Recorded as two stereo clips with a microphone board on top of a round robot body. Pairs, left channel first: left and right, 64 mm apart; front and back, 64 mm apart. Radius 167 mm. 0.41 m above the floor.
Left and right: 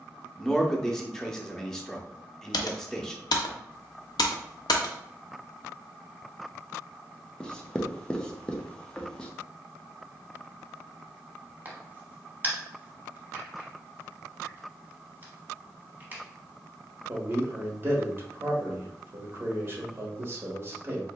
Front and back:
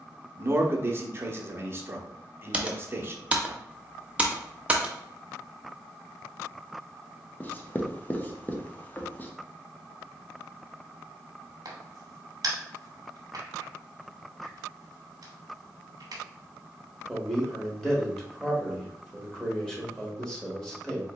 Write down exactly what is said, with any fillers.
nor could they see traces of any struggle, any devastation. But we are indebted to property for the creation of the civil state.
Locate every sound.
0.4 s a man speaking: 165° left, 1.0 m
2.5 s typing on a keyboard: 105° left, 0.5 m
7.4 s writing: 30° left, 0.8 m
11.7 s a crack: 155° right, 0.7 m
17.1 s a man speaking: 75° right, 1.7 m